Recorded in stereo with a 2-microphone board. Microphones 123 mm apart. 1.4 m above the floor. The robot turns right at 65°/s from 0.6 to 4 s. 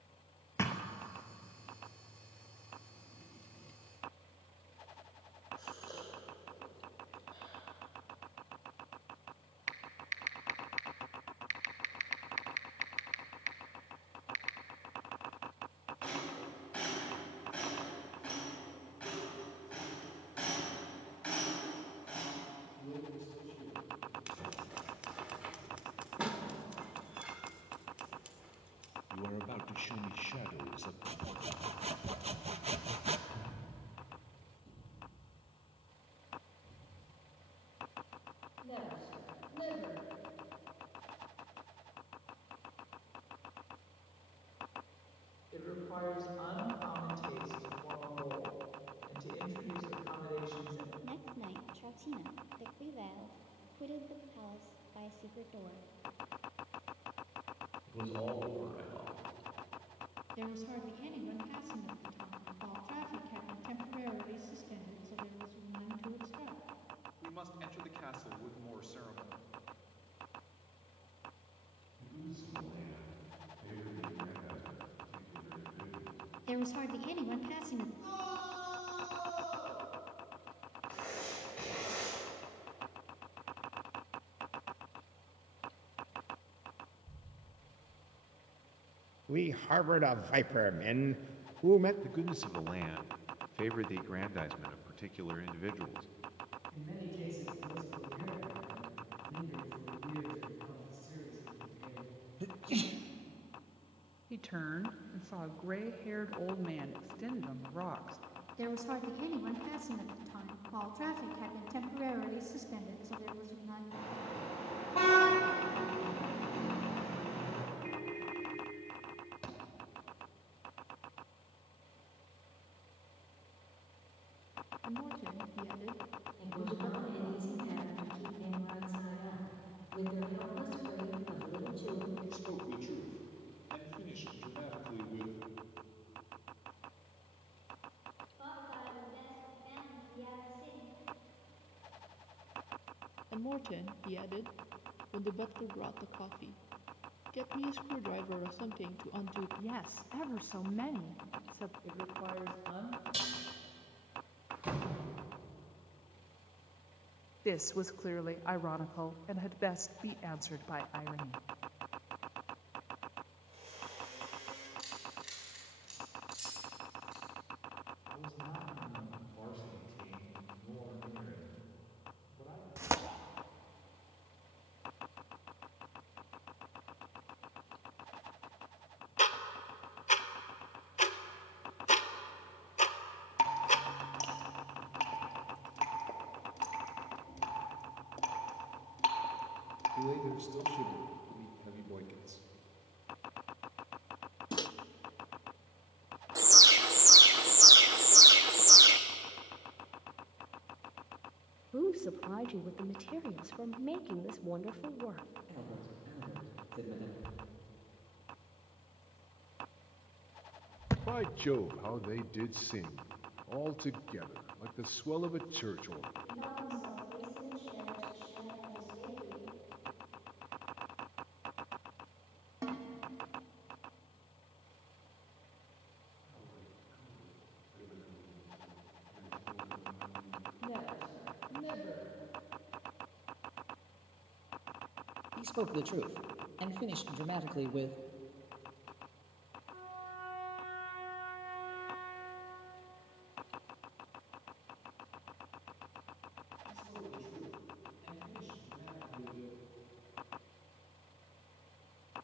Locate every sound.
0.6 s a thud: 25° left (ahead or behind), 1.5 m; by 0.8 s 15° left (ahead or behind), 1.5 m
5.6 s a gasp: 35° left (ahead or behind), 5.5 m
9.7 s typing on a keyboard: 75° right (ahead or behind), 1.0 m
16.0 s a rattle: 10° left (ahead or behind), 7 m
22.8 s a man speaking: 80° left, 6.5 m
24.3 s scissors: 10° right (ahead or behind), 1.9 m
29.1 s a man speaking: 65° left (ahead or behind), 1.2 m
31.1 s sawing: 55° right (ahead or behind), 0.9 m
33.3 s breathing: 50° right (ahead or behind), 3.5 m
38.6 s a woman speaking: 45° left (ahead or behind), 5.5 m
45.5 s a woman speaking: 35° left (ahead or behind), 4 m
51.0 s a woman speaking: 65° right (ahead or behind), 1.3 m
57.9 s a man speaking: 10° left (ahead or behind), 5 m
60.4 s a woman speaking: 80° right, 2.5 m
67.2 s a man speaking: 5° right (ahead or behind), 2.5 m
72.0 s a man speaking: 40° right (ahead or behind), 7.5 m
76.5 s a woman speaking: 85° left, 1.6 m
78.0 s a shout: 85° left, 9.5 m
80.9 s writing: 10° left (ahead or behind), 8.5 m
87.1 s a thud: 65° left (ahead or behind), 9 m
89.3 s a man speaking: 85° right, 0.5 m
92.0 s a man speaking: 5° right (ahead or behind), 0.8 m
96.7 s a man speaking: 25° right (ahead or behind), 9.5 m
102.4 s a sneeze: 50° right (ahead or behind), 1.2 m
104.3 s a woman speaking: 5° right (ahead or behind), 1.3 m
108.6 s a woman speaking: 25° right (ahead or behind), 2.5 m
113.9 s a car horn: 55° left (ahead or behind), 6 m
117.7 s a ringtone: 85° right, 6.5 m
119.4 s a thud: 10° left (ahead or behind), 2.5 m
124.8 s a woman speaking: 15° left (ahead or behind), 1.6 m
126.4 s a woman speaking: 45° left (ahead or behind), 5.5 m
132.2 s a man speaking: 75° left (ahead or behind), 3.5 m
138.4 s a woman speaking: 50° right (ahead or behind), 4 m
143.3 s a woman speaking: 70° left (ahead or behind), 0.7 m
149.6 s a woman speaking: 15° left (ahead or behind), 0.5 m
151.8 s a woman speaking: 55° right (ahead or behind), 1.4 m
153.1 s dishes clattering: 55° right (ahead or behind), 3.5 m
154.5 s a door slam: 15° right (ahead or behind), 1.9 m
157.4 s a woman speaking: 25° left (ahead or behind), 0.6 m
163.4 s a blender: 55° right (ahead or behind), 6 m
164.8 s keys jangling: 5° right (ahead or behind), 7 m
168.1 s a man speaking: 45° left (ahead or behind), 5.5 m
172.8 s tearing paper: 20° right (ahead or behind), 0.7 m
179.2 s ticking: 75° left (ahead or behind), 0.7 m
183.4 s dripping: 75° left (ahead or behind), 1.9 m
190.0 s a man speaking: 70° right (ahead or behind), 1.7 m
194.5 s a microwave: 35° left (ahead or behind), 0.5 m
196.3 s an alarm: 25° right (ahead or behind), 1.0 m
201.7 s a woman speaking: 5° right (ahead or behind), 0.9 m
205.5 s a man speaking: 70° right (ahead or behind), 2.5 m
207.2 s a thud: 25° left (ahead or behind), 0.7 m
211.1 s a man speaking: 10° left (ahead or behind), 0.6 m
216.2 s a woman speaking: 75° left (ahead or behind), 5 m
222.6 s a snare drum: 25° right (ahead or behind), 3 m
226.2 s a man speaking: 15° left (ahead or behind), 7.5 m
230.6 s a woman speaking: 60° left (ahead or behind), 2.5 m
235.4 s a man speaking: 50° right (ahead or behind), 0.8 m
239.7 s a trumpet: 55° right (ahead or behind), 5 m
246.7 s a man speaking: 80° right, 9.5 m